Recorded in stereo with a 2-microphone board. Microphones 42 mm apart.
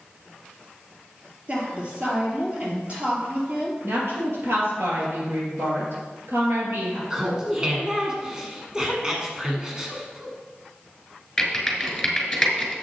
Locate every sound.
1.5 s a woman speaking: 30° right (ahead or behind), 3 m
3.8 s a woman speaking: 65° right (ahead or behind), 4 m
7.1 s laughter: 20° right (ahead or behind), 1.3 m
11.4 s typing on a keyboard: 5° left (ahead or behind), 2 m